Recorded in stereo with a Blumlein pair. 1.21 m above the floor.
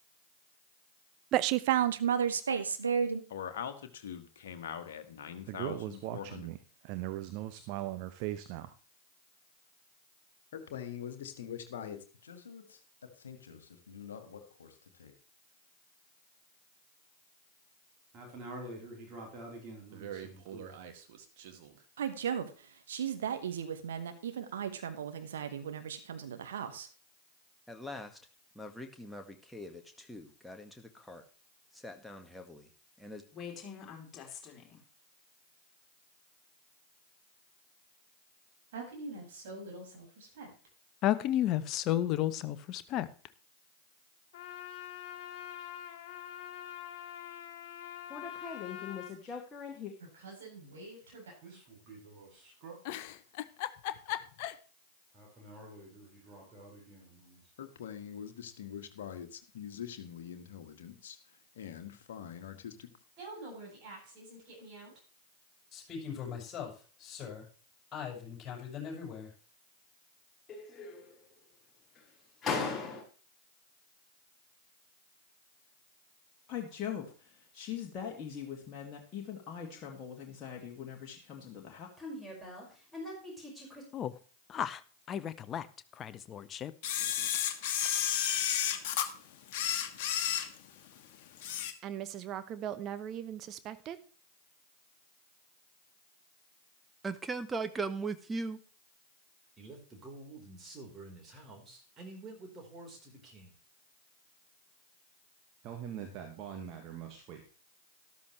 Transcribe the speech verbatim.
But she found her mother's face very. Our altitude came out at nine thousand. The girl was watching me, and there was no smile on her face now. Her playing was distinguished by its. Jesuits at Saint Joseph knew not what course to take. Half an hour later, he dropped out again. The very polar ice was chiseled. By Jove, she's that easy with men that even I tremble with anxiety whenever she comes into the house. At last, Mavriki Mavrikeyevich, too, got into the cart, sat down heavily, and as waiting on destiny. How can you have so little self-respect? How can you have so little self-respect? Mordecai Lincoln was a joker, and he... Her cousin waved her back. This will be the most scruff. Half an hour later, he dropped out again. Her playing was distinguished by its musicianly intelligence and fine artistic... They'll know where the axe is and get me out. Speaking for myself, sir, I've encountered them everywhere. Me too. By Jove, she's that easy with men that even I tremble with anxiety whenever she comes into the house. Come here, Belle, and let me teach you Chris... Oh, ah, I recollect, cried his lordship. And Missus Rockerbilt never even suspected? And can't I come with you? He left the gold and silver in his house, and he went with the horse to the king. Tell him that that bond matter must wait.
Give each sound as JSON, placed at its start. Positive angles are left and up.
{"t": 1.3, "sound": "a woman speaking", "azimuth_deg": -35, "distance_m": 0.6}
{"t": 3.3, "sound": "a man speaking", "azimuth_deg": 60, "distance_m": 1.5}
{"t": 5.5, "sound": "a man speaking", "azimuth_deg": -45, "distance_m": 0.8}
{"t": 10.5, "sound": "a man speaking", "azimuth_deg": 60, "distance_m": 1.9}
{"t": 12.1, "sound": "a man speaking", "azimuth_deg": 70, "distance_m": 1.8}
{"t": 18.1, "sound": "a man speaking", "azimuth_deg": -30, "distance_m": 4.0}
{"t": 19.9, "sound": "a man speaking", "azimuth_deg": -50, "distance_m": 2.0}
{"t": 22.0, "sound": "a woman speaking", "azimuth_deg": -60, "distance_m": 1.5}
{"t": 27.7, "sound": "a man speaking", "azimuth_deg": 0, "distance_m": 1.7}
{"t": 33.3, "sound": "a woman speaking", "azimuth_deg": 30, "distance_m": 3.5}
{"t": 38.7, "sound": "a woman speaking", "azimuth_deg": -55, "distance_m": 6.0}
{"t": 41.0, "sound": "a woman speaking", "azimuth_deg": 35, "distance_m": 0.9}
{"t": 44.3, "sound": "a trumpet", "azimuth_deg": 45, "distance_m": 2.0}
{"t": 48.1, "sound": "a woman speaking", "azimuth_deg": 20, "distance_m": 2.0}
{"t": 50.0, "sound": "a woman speaking", "azimuth_deg": -65, "distance_m": 9.0}
{"t": 51.4, "sound": "a man speaking", "azimuth_deg": -40, "distance_m": 7.5}
{"t": 52.9, "sound": "a giggle", "azimuth_deg": 45, "distance_m": 0.7}
{"t": 55.1, "sound": "a man speaking", "azimuth_deg": -25, "distance_m": 5.0}
{"t": 57.6, "sound": "a man speaking", "azimuth_deg": 60, "distance_m": 1.6}
{"t": 63.2, "sound": "a woman speaking", "azimuth_deg": -40, "distance_m": 9.0}
{"t": 65.7, "sound": "a man speaking", "azimuth_deg": 25, "distance_m": 6.5}
{"t": 70.5, "sound": "a door slam", "azimuth_deg": 15, "distance_m": 7.0}
{"t": 76.5, "sound": "a woman speaking", "azimuth_deg": 30, "distance_m": 2.0}
{"t": 82.0, "sound": "a woman speaking", "azimuth_deg": -5, "distance_m": 5.5}
{"t": 83.9, "sound": "a woman speaking", "azimuth_deg": 25, "distance_m": 0.8}
{"t": 86.8, "sound": "a camera shutter", "azimuth_deg": 50, "distance_m": 1.3}
{"t": 91.8, "sound": "a woman speaking", "azimuth_deg": -35, "distance_m": 1.0}
{"t": 97.0, "sound": "a man speaking", "azimuth_deg": -15, "distance_m": 1.0}
{"t": 99.6, "sound": "a man speaking", "azimuth_deg": -25, "distance_m": 4.5}
{"t": 105.6, "sound": "a man speaking", "azimuth_deg": -40, "distance_m": 1.8}